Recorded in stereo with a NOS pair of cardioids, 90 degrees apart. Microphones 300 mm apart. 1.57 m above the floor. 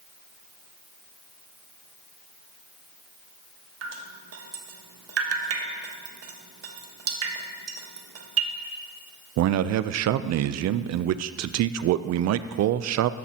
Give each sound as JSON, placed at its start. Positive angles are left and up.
{"t": 3.8, "sound": "dripping", "azimuth_deg": -60, "distance_m": 1.3}
{"t": 9.4, "sound": "a man speaking", "azimuth_deg": -65, "distance_m": 0.6}